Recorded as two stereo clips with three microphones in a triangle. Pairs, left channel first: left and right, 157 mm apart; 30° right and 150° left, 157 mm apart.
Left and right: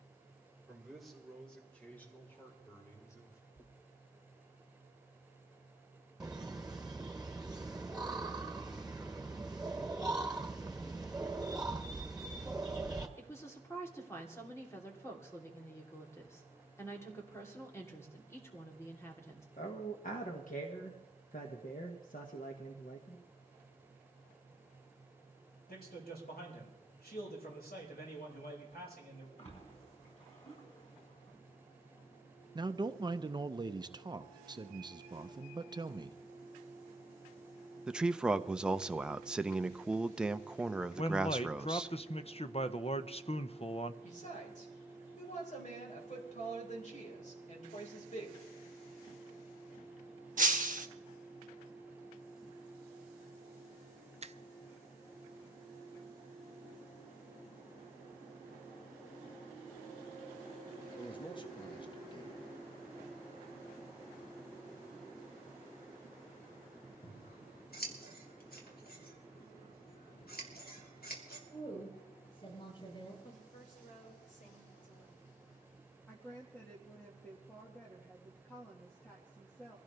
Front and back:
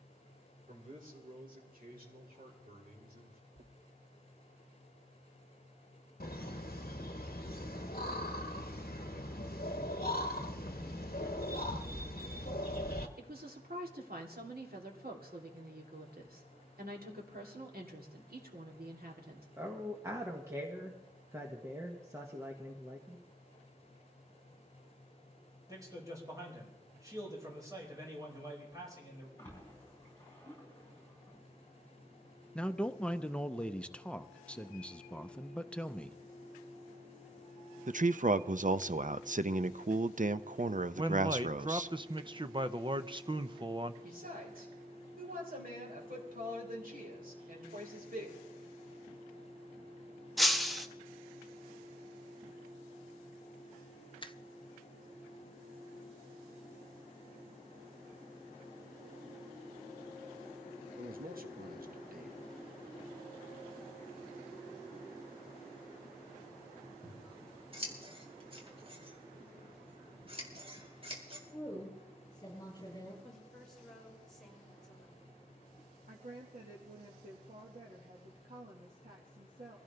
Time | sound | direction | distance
0.7 | a man speaking | 175° right | 3.5 m
3.5 | knocking | 145° left | 2 m
6.2 | laughter | 5° right | 1.1 m
13.2 | a woman speaking | 165° left | 3 m
19.6 | a man speaking | 85° left | 1.5 m
25.7 | a man speaking | 85° left | 5 m
29.4 | a splash | 45° left | 7.5 m
32.5 | a man speaking | 105° right | 0.6 m
37.9 | a man speaking | 175° right | 0.5 m
41.0 | a man speaking | 110° left | 0.7 m
44.0 | a woman speaking | 130° left | 4.5 m
50.4 | breaking glass | 120° right | 0.8 m
54.2 | a finger snap | 75° right | 0.6 m
61.0 | a man speaking | 145° left | 1.2 m
67.0 | scissors | 100° left | 2.5 m
71.5 | a woman speaking | 35° left | 10 m
73.2 | a woman speaking | 60° left | 5 m
76.1 | a woman speaking | 170° left | 1.6 m